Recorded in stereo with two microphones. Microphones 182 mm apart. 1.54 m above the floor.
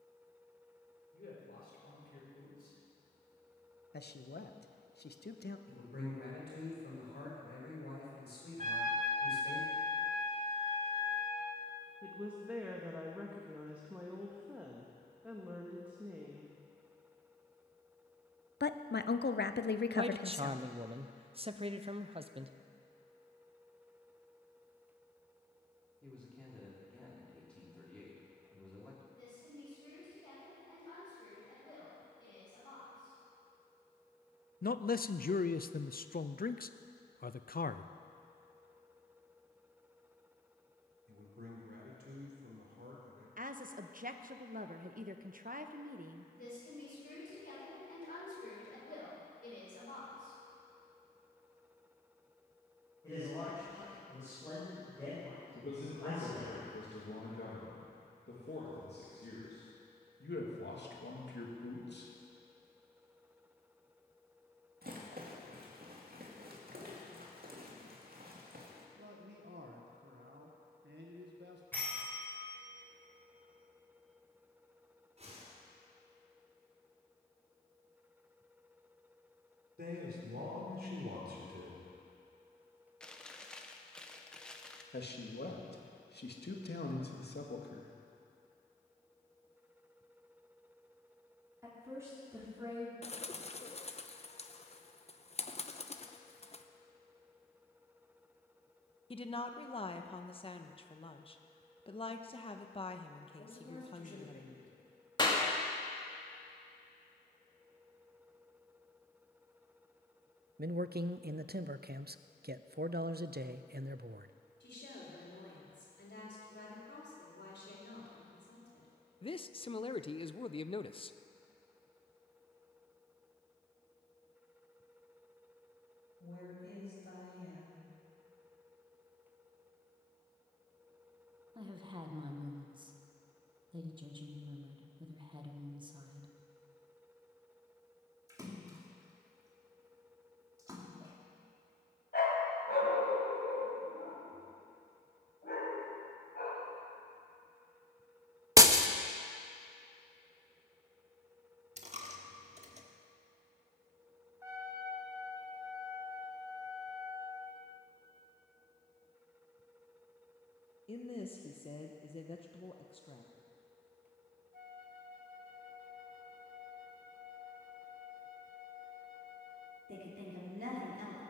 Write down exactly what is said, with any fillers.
You have lost one of your roots. As she wept, she stooped down. It will bring gratitude from the heart of every wife and sweetheart whose faith. It was there that I recognized my old friend and learned its name. But my uncle rapidly recovered himself. Quite a charming woman, separated from her husband. He was a candidate again in eighteen thirty-eight and was elected. This can be screwed together and unscrewed at will. It is a box. Not less injurious than the strong drinks are the card. It would bring gratitude from the heart of it. As this objectionable lover had either contrived a meeting. This can be screwed together and unscrewed at will. It is a box. It is a large pipe with splendid dead white. It was in Iceland was to one down, the fourth in six years. You have lost one of your boots. Let me arm, Corral, and use best. Stay as long as she wants you to. As she wept, she stooped down into the sepulchre. At first, the fray. He did not rely upon the sandwich for lunch, but liked to have it by him in case he grew hungry. Men working in the timber camps get four dollars a day and they're bored. She showed annoyance and asked rather crossly why she had not been consulted. This similarity is worthy of notice. Where is Diane? I have had my moments, Lady Georgina murmured, with her head on one side. In this, he said, is a vegetable extract. They could think of nothing else.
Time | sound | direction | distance
1.1 | a man speaking | 60° left (ahead or behind) | 5.5 m
3.9 | a man speaking | 70° left (ahead or behind) | 1.0 m
5.7 | a man speaking | 70° left (ahead or behind) | 6.5 m
8.6 | a trumpet | 50° right (ahead or behind) | 3.5 m
12.0 | a woman speaking | 10° right (ahead or behind) | 1.5 m
18.6 | a woman speaking | 75° left (ahead or behind) | 0.6 m
19.9 | a man speaking | 35° right (ahead or behind) | 0.7 m
26.0 | a man speaking | 5° left (ahead or behind) | 3 m
29.1 | a woman speaking | 25° left (ahead or behind) | 6.5 m
34.6 | a man speaking | 60° left (ahead or behind) | 0.6 m
41.1 | a man speaking | 70° right (ahead or behind) | 4 m
43.4 | a woman speaking | 50° right (ahead or behind) | 1.0 m
46.3 | a woman speaking | 55° left (ahead or behind) | 7 m
53.0 | a man speaking | 20° left (ahead or behind) | 6.5 m
55.5 | a man speaking | 75° left (ahead or behind) | 3 m
60.2 | a man speaking | 80° left | 3 m
64.8 | a rattle | 60° right (ahead or behind) | 2.5 m
69.0 | a man speaking | 80° right | 1.4 m
71.7 | a bell | 10° left (ahead or behind) | 7 m
75.2 | a whoosh | 40° right (ahead or behind) | 5 m
79.8 | a man speaking | 65° right (ahead or behind) | 4 m
83.0 | chewing | 5° left (ahead or behind) | 1.1 m
84.9 | a man speaking | 70° left (ahead or behind) | 2.0 m
91.6 | a woman speaking | 15° right (ahead or behind) | 3.5 m
93.0 | a bird | 35° left (ahead or behind) | 0.8 m
99.1 | a woman speaking | 30° left (ahead or behind) | 1.0 m
103.4 | a man speaking | 45° left (ahead or behind) | 3 m
105.2 | a clap | 25° left (ahead or behind) | 2.5 m
110.6 | a man speaking | 65° right (ahead or behind) | 0.5 m
114.6 | a woman speaking | 85° left | 4.5 m
119.2 | a man speaking | 30° left (ahead or behind) | 0.5 m
126.2 | a woman speaking | 70° left (ahead or behind) | 7.5 m
131.6 | a woman speaking | 25° right (ahead or behind) | 1.5 m
138.3 | a splash | 20° right (ahead or behind) | 1.9 m
142.1 | a dog barking | 65° left (ahead or behind) | 2.5 m
148.6 | breaking glass | 20° right (ahead or behind) | 0.9 m
151.8 | a dropped coin | 40° right (ahead or behind) | 1.3 m
154.4 | a trumpet | 15° right (ahead or behind) | 2.5 m
160.9 | a woman speaking | 35° left (ahead or behind) | 0.9 m
164.5 | a flute | 55° right (ahead or behind) | 1.5 m
169.9 | a woman speaking | 60° right (ahead or behind) | 3.5 m